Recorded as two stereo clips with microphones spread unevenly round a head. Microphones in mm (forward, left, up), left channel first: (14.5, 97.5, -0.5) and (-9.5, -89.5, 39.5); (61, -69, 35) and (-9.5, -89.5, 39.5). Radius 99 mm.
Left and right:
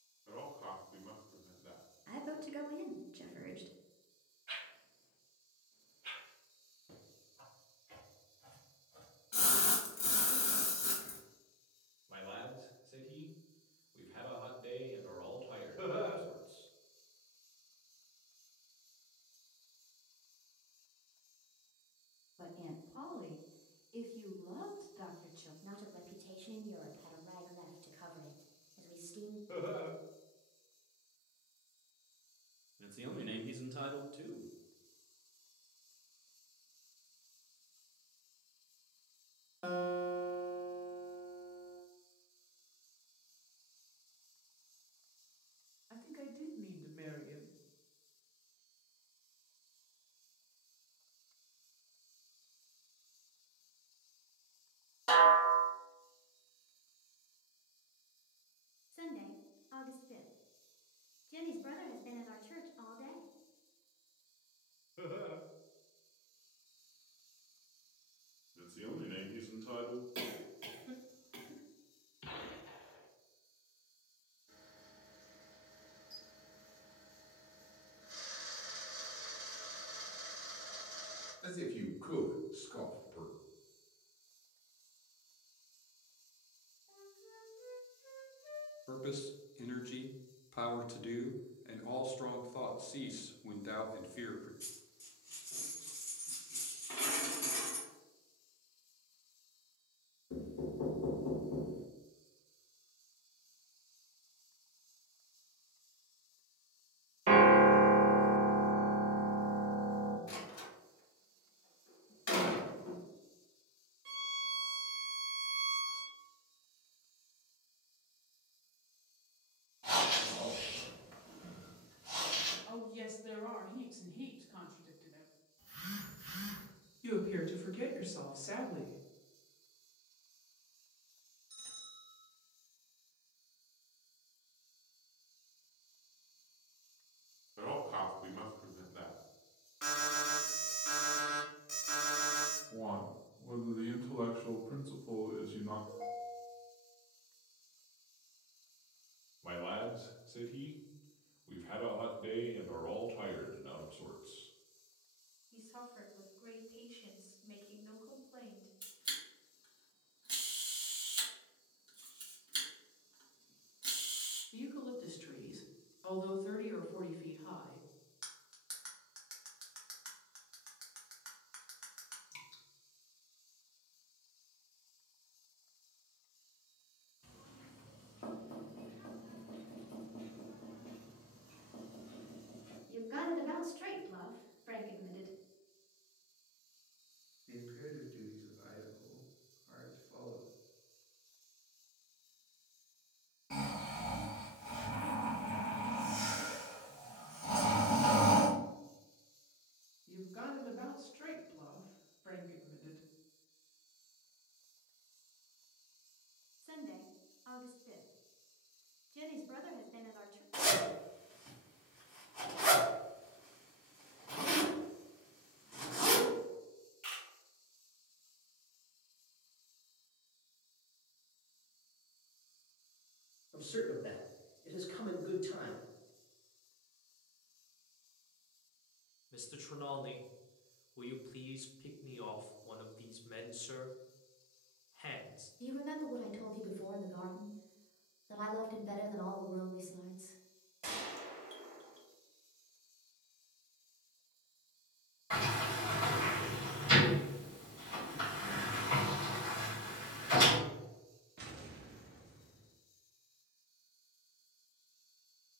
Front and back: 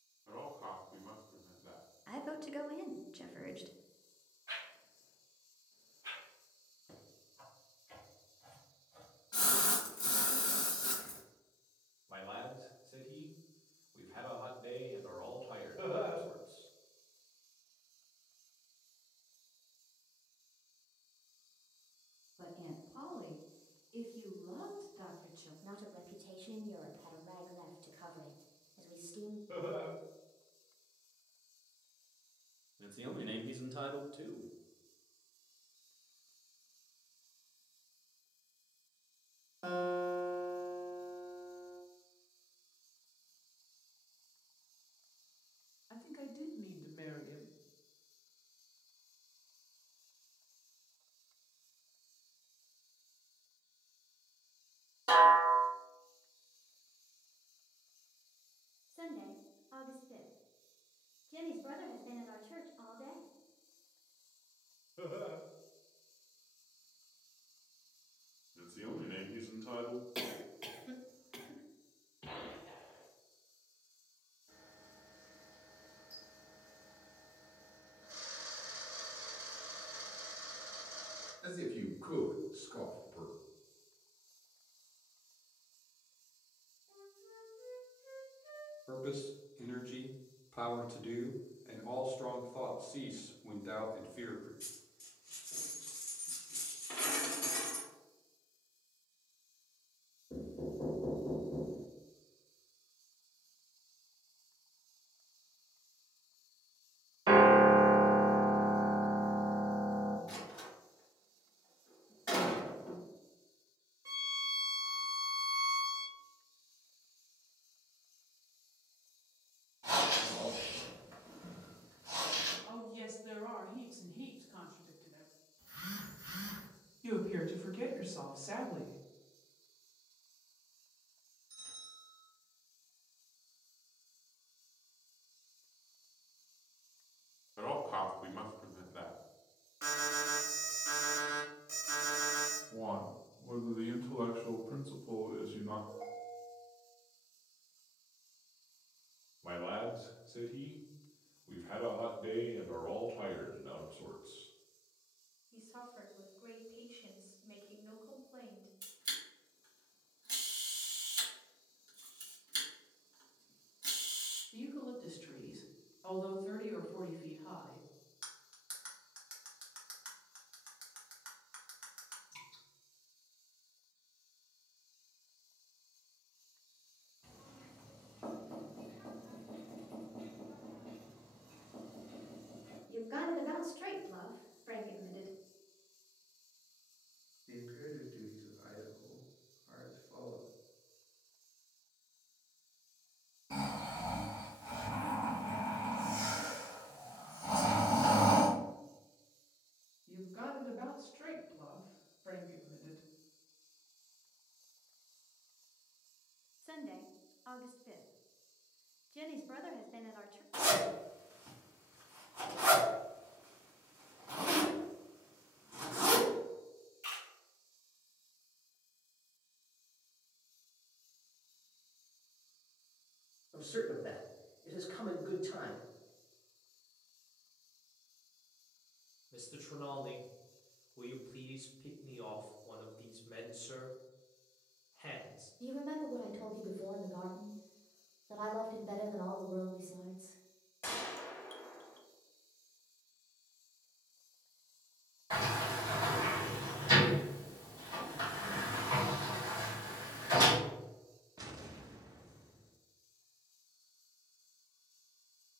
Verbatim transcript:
At all costs, we must prevent that. I vote to go in, Jeff urged. My lads, said he, we've had a hot day and are all tired. But Aunt Polly, if you loved Doctor Chook... Not a reputation in Europe had a rag left to cover it, as we steam... It's the only name he's entitled to. I think I did mean to marry him. Sunday, August fifth. Jenny's brother has been at our church all day. It's the only name he's entitled. As if you could, scoffed Bert. Purpose, energy, power to do, and all strong thoughts cease when doubt and fear breed. There are heaps and heaps contradicting it. You appear to forget yourself, sadly. At all costs, we must prevent that. One, whether the intellectual principle is united. My lads, said he, we've had a hot day and are all tired and out of sorts. He suffered with great patience, making no complaint. The eucalyptus trees, although thirty or forty feet high, got it about straight, Bluff, Frank admitted. The imperative duties of Idaho are as follows. You've got it about straight, Bluff, Frank admitted. Sunday, August fifth. Jenny's brother has been at our church. I'm certain of that. It has come in good time. Mister Trinaldi, will you please pick me off one of these men, sir? Hands. Do you remember what I told you before in the garden? That I loved him better than all the world besides?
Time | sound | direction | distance
0.3 | a man speaking | 120° right | 1.3 m
2.1 | a woman speaking | 85° right | 0.5 m
4.5 | a whoosh | 130° right | 1.5 m
6.9 | footsteps | 115° right | 1.7 m
9.3 | a splash | 20° left | 0.7 m
12.1 | a man speaking | 155° right | 1.8 m
15.8 | laughter | 170° left | 2.0 m
22.4 | a woman speaking | 170° right | 1.4 m
25.6 | a woman speaking | 160° right | 0.6 m
29.5 | laughter | 160° left | 0.9 m
32.8 | a man speaking | 150° right | 0.5 m
39.6 | a guitar | 165° right | 0.6 m
45.9 | a woman speaking | 25° right | 0.6 m
55.1 | a snare drum | 175° left | 1.6 m
58.9 | a woman speaking | 130° left | 0.7 m
65.0 | laughter | 45° left | 0.5 m
68.5 | a man speaking | 105° right | 1.1 m
70.2 | a cough | 80° right | 0.8 m
72.2 | a gunshot | 95° left | 0.7 m
74.5 | a camera shutter | 115° right | 1.2 m
81.4 | a man speaking | 155° left | 1.7 m
86.9 | a flute | 165° right | 1.9 m
88.9 | a man speaking | 85° left | 0.5 m
94.6 | a dropped coin | 5° right | 1.1 m
100.3 | knocking | 70° left | 0.6 m
107.3 | a piano | 160° right | 0.7 m
110.3 | a door slam | 90° left | 1.2 m
114.0 | a violin | 120° right | 0.6 m
119.8 | breathing | 150° right | 1.9 m
122.7 | a woman speaking | 160° right | 1.3 m
125.6 | a phone buzzing | 150° right | 1.2 m
127.0 | a woman speaking | 115° left | 1.1 m
131.5 | a bell | 170° right | 1.2 m
137.6 | a man speaking | 55° right | 0.6 m
139.8 | an alarm | 155° left | 1.2 m
142.7 | a man speaking | 175° right | 0.9 m
145.9 | a ringtone | 160° right | 1.4 m
149.4 | a man speaking | 160° right | 1.7 m
155.5 | a woman speaking | 160° left | 1.9 m
158.8 | a camera shutter | 155° right | 0.8 m
164.5 | a woman speaking | 80° left | 0.8 m
168.2 | cutlery clinking | 135° right | 0.5 m
172.3 | dripping | 60° left | 0.8 m
177.2 | knocking | 130° left | 0.8 m
182.9 | a woman speaking | 135° right | 1.4 m
187.5 | a man speaking | 130° right | 1.5 m
193.5 | snoring | straight behind | 1.5 m
200.1 | a woman speaking | 155° left | 1.1 m
206.6 | a woman speaking | 85° right | 0.7 m
210.5 | a zipper | 175° left | 1.8 m
217.0 | a camera shutter | straight behind | 1.4 m
223.5 | a man speaking | 130° left | 1.1 m
229.3 | a man speaking | 75° left | 0.6 m
235.6 | a woman speaking | 135° left | 0.8 m
240.8 | a gunshot | 45° right | 0.8 m
245.3 | a sliding door | 160° right | 1.8 m
251.4 | an explosion | 135° right | 0.6 m